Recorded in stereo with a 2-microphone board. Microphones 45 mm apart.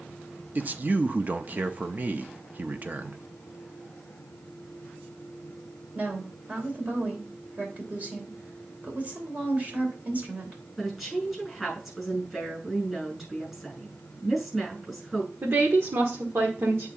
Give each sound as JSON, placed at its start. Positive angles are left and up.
{"t": 0.6, "sound": "a man speaking", "side_deg": -35, "distance_m": 0.7}
{"t": 6.0, "sound": "a woman speaking", "side_deg": -40, "distance_m": 3.0}
{"t": 10.8, "sound": "a woman speaking", "side_deg": -10, "distance_m": 5.5}
{"t": 15.4, "sound": "a woman speaking", "side_deg": -65, "distance_m": 1.5}